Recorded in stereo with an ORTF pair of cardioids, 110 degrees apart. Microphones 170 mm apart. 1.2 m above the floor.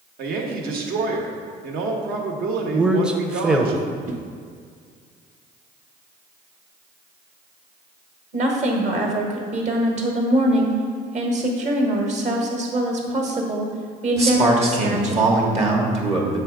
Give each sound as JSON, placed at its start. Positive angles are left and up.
{"t": 0.2, "sound": "a woman speaking", "azimuth_deg": -60, "distance_m": 1.2}
{"t": 2.7, "sound": "a man speaking", "azimuth_deg": -5, "distance_m": 0.7}
{"t": 4.1, "sound": "a whoosh", "azimuth_deg": -45, "distance_m": 0.8}
{"t": 8.3, "sound": "a woman speaking", "azimuth_deg": -45, "distance_m": 1.4}
{"t": 14.2, "sound": "a man speaking", "azimuth_deg": -35, "distance_m": 1.1}